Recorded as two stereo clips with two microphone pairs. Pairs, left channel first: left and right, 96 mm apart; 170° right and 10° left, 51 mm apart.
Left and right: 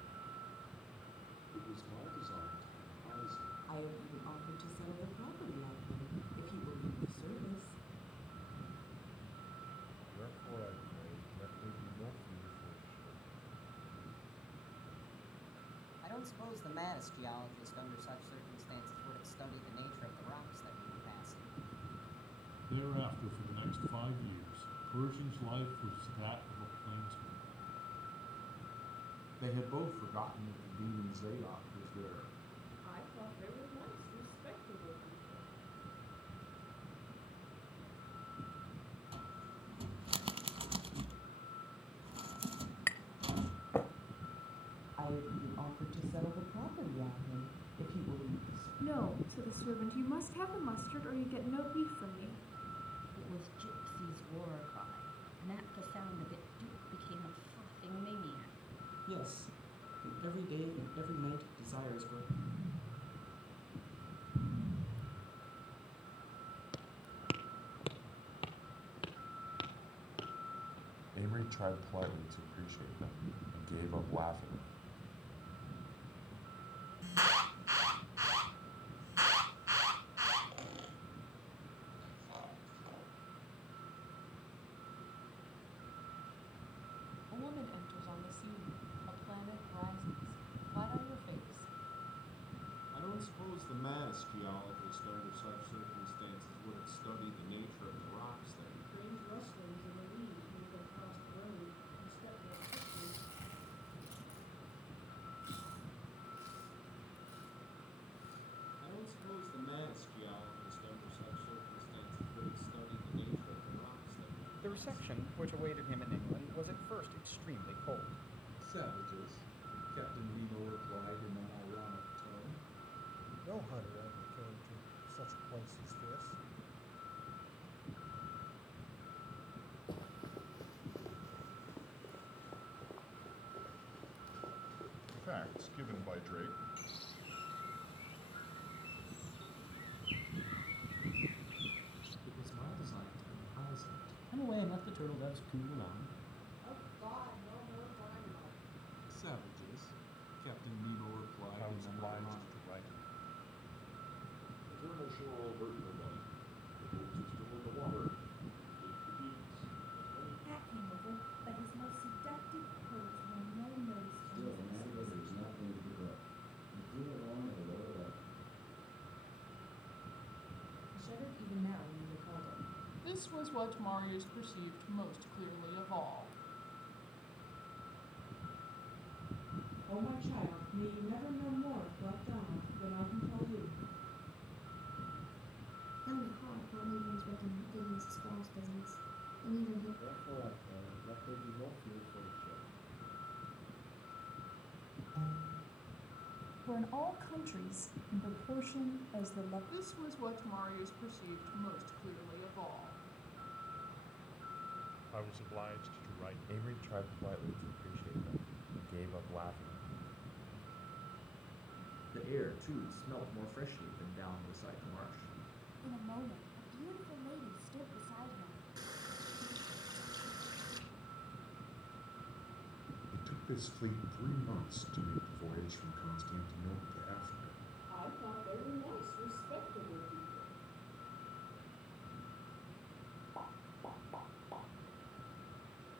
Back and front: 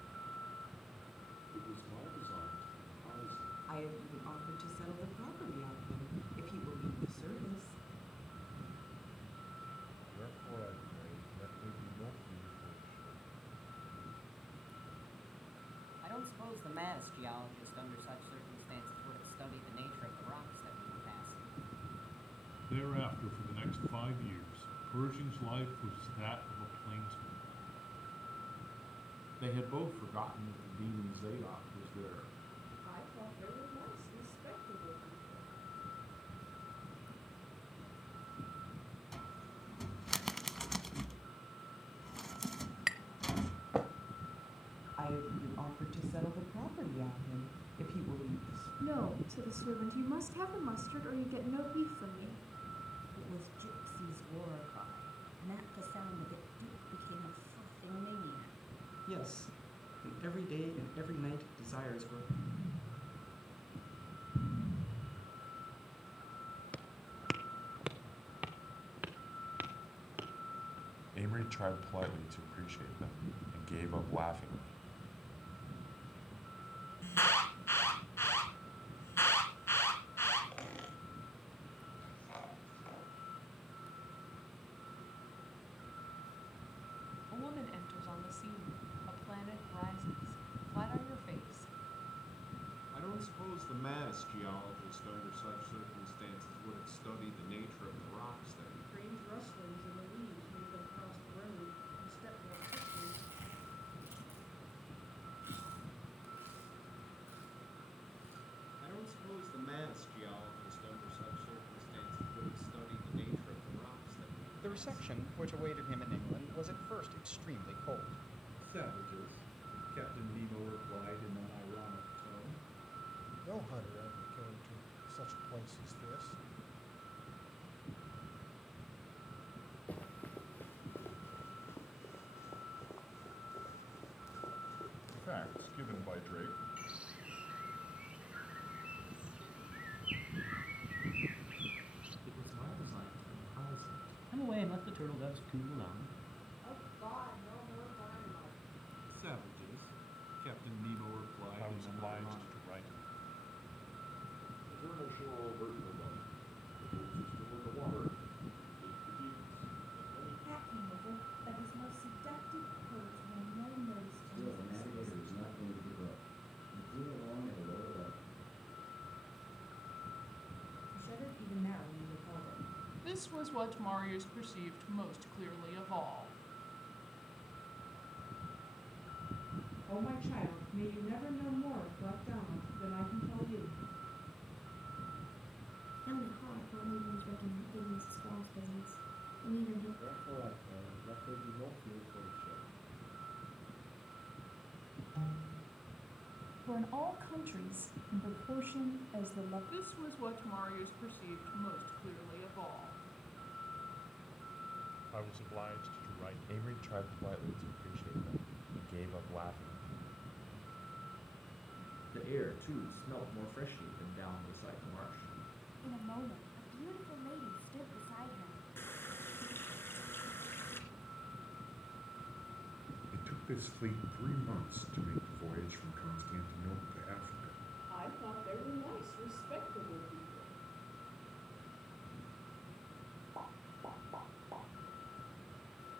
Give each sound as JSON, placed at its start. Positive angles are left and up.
{"t": 1.5, "sound": "a man speaking", "azimuth_deg": 140, "distance_m": 9.5}
{"t": 3.7, "sound": "a woman speaking", "azimuth_deg": 110, "distance_m": 3.0}
{"t": 10.1, "sound": "a man speaking", "azimuth_deg": 140, "distance_m": 1.1}
{"t": 16.0, "sound": "a man speaking", "azimuth_deg": 50, "distance_m": 1.7}
{"t": 22.7, "sound": "a man speaking", "azimuth_deg": -105, "distance_m": 1.9}
{"t": 29.4, "sound": "a man speaking", "azimuth_deg": -40, "distance_m": 2.0}
{"t": 32.8, "sound": "a woman speaking", "azimuth_deg": -10, "distance_m": 4.0}
{"t": 39.1, "sound": "a cupboard door", "azimuth_deg": -85, "distance_m": 0.7}
{"t": 42.9, "sound": "tapping", "azimuth_deg": 70, "distance_m": 0.9}
{"t": 45.0, "sound": "a woman speaking", "azimuth_deg": -85, "distance_m": 2.5}
{"t": 48.8, "sound": "a woman speaking", "azimuth_deg": 25, "distance_m": 2.5}
{"t": 53.2, "sound": "a woman speaking", "azimuth_deg": -10, "distance_m": 2.5}
{"t": 59.1, "sound": "a man speaking", "azimuth_deg": -100, "distance_m": 3.5}
{"t": 62.3, "sound": "an explosion", "azimuth_deg": -120, "distance_m": 1.4}
{"t": 66.7, "sound": "footsteps", "azimuth_deg": 130, "distance_m": 0.9}
{"t": 71.2, "sound": "a man speaking", "azimuth_deg": -80, "distance_m": 1.8}
{"t": 77.0, "sound": "an alarm", "azimuth_deg": -145, "distance_m": 4.0}
{"t": 80.5, "sound": "a squeak", "azimuth_deg": -110, "distance_m": 4.5}
{"t": 87.3, "sound": "a woman speaking", "azimuth_deg": -80, "distance_m": 1.9}
{"t": 92.9, "sound": "a man speaking", "azimuth_deg": 120, "distance_m": 3.0}
{"t": 98.9, "sound": "a woman speaking", "azimuth_deg": 110, "distance_m": 4.5}
{"t": 102.5, "sound": "chewing", "azimuth_deg": -25, "distance_m": 9.0}
{"t": 108.8, "sound": "a man speaking", "azimuth_deg": 85, "distance_m": 4.0}
{"t": 114.6, "sound": "a man speaking", "azimuth_deg": -40, "distance_m": 1.0}
{"t": 118.6, "sound": "a man speaking", "azimuth_deg": -45, "distance_m": 4.0}
{"t": 123.4, "sound": "a man speaking", "azimuth_deg": -85, "distance_m": 1.3}
{"t": 129.9, "sound": "running footsteps", "azimuth_deg": 130, "distance_m": 1.4}
{"t": 135.1, "sound": "a man speaking", "azimuth_deg": -160, "distance_m": 1.6}
{"t": 136.8, "sound": "a bird", "azimuth_deg": 75, "distance_m": 0.8}
{"t": 142.3, "sound": "a man speaking", "azimuth_deg": 60, "distance_m": 3.0}
{"t": 144.3, "sound": "a man speaking", "azimuth_deg": 65, "distance_m": 1.5}
{"t": 146.6, "sound": "a woman speaking", "azimuth_deg": -110, "distance_m": 8.5}
{"t": 149.1, "sound": "a man speaking", "azimuth_deg": 50, "distance_m": 2.0}
{"t": 151.6, "sound": "a man speaking", "azimuth_deg": 85, "distance_m": 1.8}
{"t": 154.7, "sound": "a man speaking", "azimuth_deg": -125, "distance_m": 8.5}
{"t": 160.4, "sound": "a woman speaking", "azimuth_deg": -20, "distance_m": 7.0}
{"t": 164.2, "sound": "a man speaking", "azimuth_deg": -120, "distance_m": 4.0}
{"t": 170.9, "sound": "a woman speaking", "azimuth_deg": -135, "distance_m": 5.0}
{"t": 173.0, "sound": "a woman speaking", "azimuth_deg": 100, "distance_m": 2.5}
{"t": 179.9, "sound": "a woman speaking", "azimuth_deg": -105, "distance_m": 5.5}
{"t": 186.1, "sound": "a woman speaking", "azimuth_deg": 145, "distance_m": 3.5}
{"t": 190.0, "sound": "a man speaking", "azimuth_deg": 55, "distance_m": 5.5}
{"t": 195.2, "sound": "a piano", "azimuth_deg": -115, "distance_m": 1.7}
{"t": 196.7, "sound": "a woman speaking", "azimuth_deg": 40, "distance_m": 1.6}
{"t": 199.7, "sound": "a woman speaking", "azimuth_deg": 145, "distance_m": 2.5}
{"t": 205.1, "sound": "a man speaking", "azimuth_deg": 160, "distance_m": 0.9}
{"t": 206.5, "sound": "a man speaking", "azimuth_deg": -55, "distance_m": 1.0}
{"t": 212.1, "sound": "a man speaking", "azimuth_deg": 150, "distance_m": 3.5}
{"t": 215.8, "sound": "a woman speaking", "azimuth_deg": -115, "distance_m": 1.9}
{"t": 218.8, "sound": "a running tap", "azimuth_deg": -130, "distance_m": 2.5}
{"t": 223.1, "sound": "a man speaking", "azimuth_deg": 55, "distance_m": 3.5}
{"t": 227.9, "sound": "a woman speaking", "azimuth_deg": -70, "distance_m": 7.0}
{"t": 233.4, "sound": "a pop", "azimuth_deg": 20, "distance_m": 4.5}